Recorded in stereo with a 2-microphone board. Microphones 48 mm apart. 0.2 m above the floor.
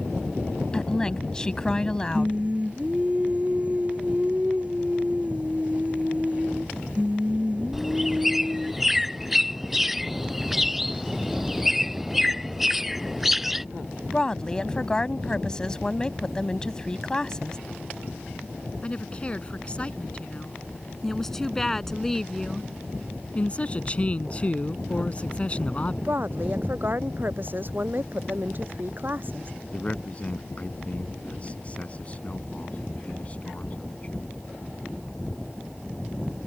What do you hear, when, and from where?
0.7 s a woman speaking: 20° left (ahead or behind)
2.1 s singing: 35° right (ahead or behind)
7.7 s a bird: 5° right (ahead or behind)
14.1 s a woman speaking: 20° left (ahead or behind)
18.8 s a woman speaking: 25° left (ahead or behind)
21.0 s a woman speaking: 10° left (ahead or behind)
23.4 s a man speaking: 30° left (ahead or behind)
26.1 s a woman speaking: 50° right (ahead or behind)
29.7 s a man speaking: 30° left (ahead or behind)